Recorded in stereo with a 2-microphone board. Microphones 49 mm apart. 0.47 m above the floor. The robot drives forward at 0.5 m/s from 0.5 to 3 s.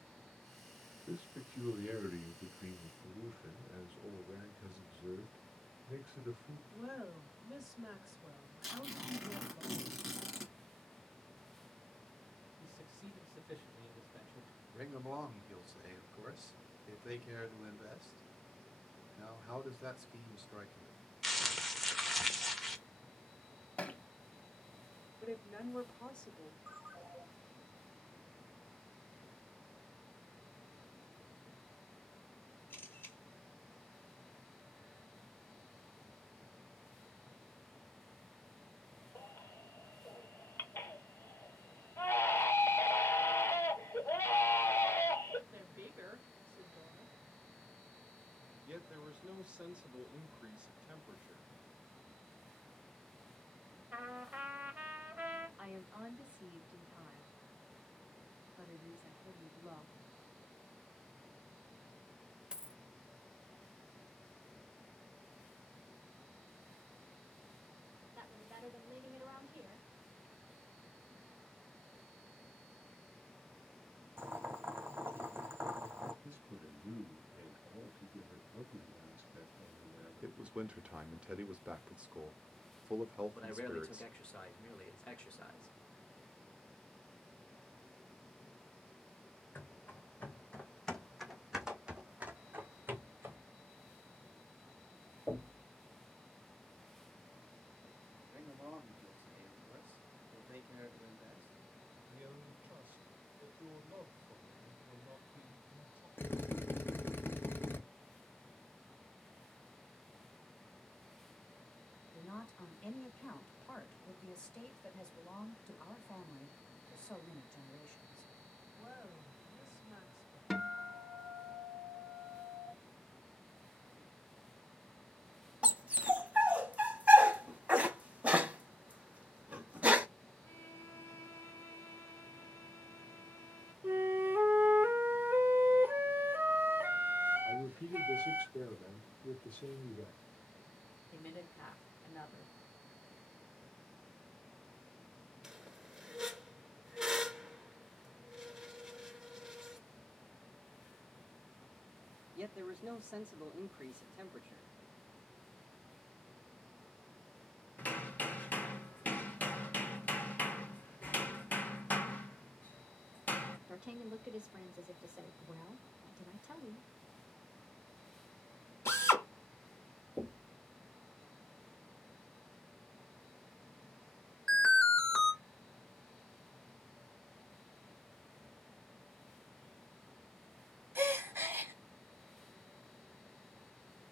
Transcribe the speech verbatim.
This peculiarity of the creamy pollution, as old Rank has observed, makes it a fruit. Well, Miss Maxwell, how did you get along? He succeeded sufficiently in this venture. Bring them along, he'll say, of course, if they care to invest. Now, how does that scheme strike you? But if none were possible, no sensible increase of temperature. I am undeceived in time, but it is a heavy blow. That would be better than leaving it around here. This put a new and altogether ugly aspect on the land. It was winter time and Teddy was back at school, full of health but and spirits. But I rarely took exercise, merely as exercise. Bring them on, you'll say, of course. Will they care to invest? We only trust that your love for me will not be intoxicated. Do not on any account part with the estate that has belonged to our family for so many generations. Well, Miss Maxwell. I repeated this experiment with the same event. A minute passed, another. Yet there was no sensible increase in temperature. D'Artagnan looked at his friends as if to say, well, what did I tell you?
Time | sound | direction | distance
1.1 | a man speaking | 25° right (ahead or behind) | 1.5 m
6.7 | a woman speaking | 5° right (ahead or behind) | 1.9 m
8.6 | tearing paper | 5° right (ahead or behind) | 2.5 m
12.6 | a man speaking | centre (ahead or behind) | 2.5 m
14.7 | a man speaking | 10° right (ahead or behind) | 1.5 m
21.2 | crumpling | 5° left (ahead or behind) | 0.8 m
23.8 | a thud | 25° left (ahead or behind) | 0.7 m
25.2 | a woman speaking | 20° left (ahead or behind) | 1.1 m
26.7 | a ringtone | 45° right (ahead or behind) | 2 m
32.7 | a camera shutter | 50° left (ahead or behind) | 1.5 m
39.1 | a baby crying | 60° left (ahead or behind) | 0.7 m
45.5 | a woman speaking | 45° right (ahead or behind) | 2.5 m
48.6 | a man speaking | 20° right (ahead or behind) | 1.1 m
53.9 | a trumpet | 30° right (ahead or behind) | 1.3 m
55.6 | a woman speaking | 20° right (ahead or behind) | 1.3 m
62.5 | a dropped coin | 20° right (ahead or behind) | 0.7 m
68.2 | a woman speaking | 30° right (ahead or behind) | 2.5 m
74.2 | boiling | 50° right (ahead or behind) | 1.4 m
76.2 | a man speaking | 35° right (ahead or behind) | 1.9 m
80.2 | a man speaking | 25° right (ahead or behind) | 0.9 m
83.3 | a man speaking | 20° left (ahead or behind) | 1.4 m
89.5 | running footsteps | 40° left (ahead or behind) | 1.4 m
95.3 | knocking | 5° right (ahead or behind) | 2 m
98.2 | a man speaking | 40° right (ahead or behind) | 2 m
102.1 | a man speaking | 30° right (ahead or behind) | 2.0 m
106.2 | a drill | 50° left (ahead or behind) | 0.8 m
112.1 | a woman speaking | 25° left (ahead or behind) | 1.5 m
118.7 | a woman speaking | 15° right (ahead or behind) | 3 m
120.5 | a guitar | centre (ahead or behind) | 0.7 m
125.6 | a dog barking | 30° right (ahead or behind) | 0.8 m
130.4 | a violin | 60° left (ahead or behind) | 1.1 m
133.8 | a flute | 45° right (ahead or behind) | 0.5 m
137.4 | a man speaking | 25° left (ahead or behind) | 1.3 m
141.1 | a woman speaking | 35° left (ahead or behind) | 1.2 m
145.4 | a squeak | 10° right (ahead or behind) | 0.7 m
152.3 | a man speaking | 20° right (ahead or behind) | 0.7 m
157.8 | hammering | 40° left (ahead or behind) | 1.0 m
163.7 | a woman speaking | 20° right (ahead or behind) | 1.0 m
168.8 | a drill | 70° left (ahead or behind) | 1.3 m
170.2 | knocking | 25° right (ahead or behind) | 0.5 m
174.5 | an alarm | 15° left (ahead or behind) | 1.0 m
180.9 | a gasp | 50° right (ahead or behind) | 1.1 m